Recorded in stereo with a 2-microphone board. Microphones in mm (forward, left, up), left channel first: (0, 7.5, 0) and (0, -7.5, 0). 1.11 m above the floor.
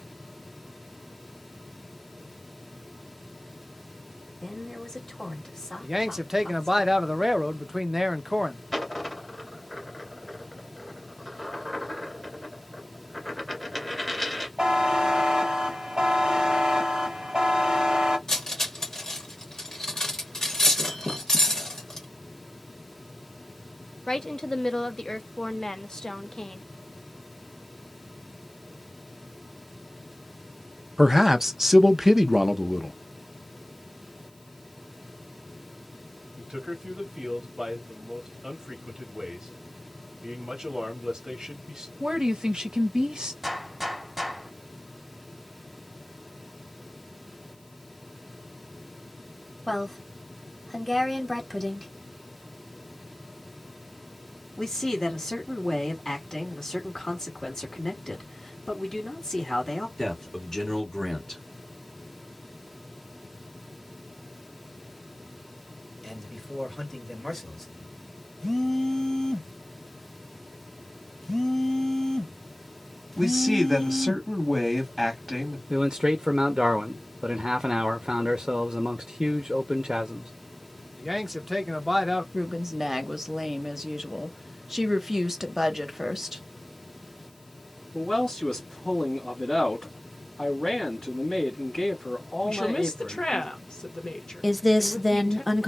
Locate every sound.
4.4 s a woman speaking: 30° left (ahead or behind), 1.9 m
5.8 s a man speaking: 35° right (ahead or behind), 0.5 m
8.7 s a dropped coin: 5° left (ahead or behind), 2 m
14.6 s a buzzer: 55° right (ahead or behind), 0.8 m
18.3 s cutlery clinking: 40° left (ahead or behind), 1.2 m
24.1 s a woman speaking: 50° left (ahead or behind), 0.6 m
31.0 s a man speaking: 20° right (ahead or behind), 0.6 m
36.4 s a man speaking: 45° right (ahead or behind), 0.9 m
42.0 s a woman speaking: 70° right (ahead or behind), 0.7 m
43.4 s a gunshot: centre (ahead or behind), 1.6 m
49.7 s a woman speaking: 10° left (ahead or behind), 2.0 m
54.6 s a man speaking: 35° left (ahead or behind), 2 m
60.0 s a man speaking: 25° left (ahead or behind), 1.8 m
66.0 s a man speaking: 20° left (ahead or behind), 1.6 m
68.4 s a phone buzzing: 30° left (ahead or behind), 0.8 m
73.2 s a man speaking: 10° right (ahead or behind), 1.7 m
75.7 s a man speaking: 55° right (ahead or behind), 0.6 m
81.0 s a man speaking: 20° right (ahead or behind), 0.8 m
82.3 s a woman speaking: 30° right (ahead or behind), 1.0 m
87.9 s a man speaking: 35° left (ahead or behind), 1.9 m
92.4 s a woman speaking: 70° left (ahead or behind), 0.9 m
94.4 s a woman speaking: centre (ahead or behind), 0.5 m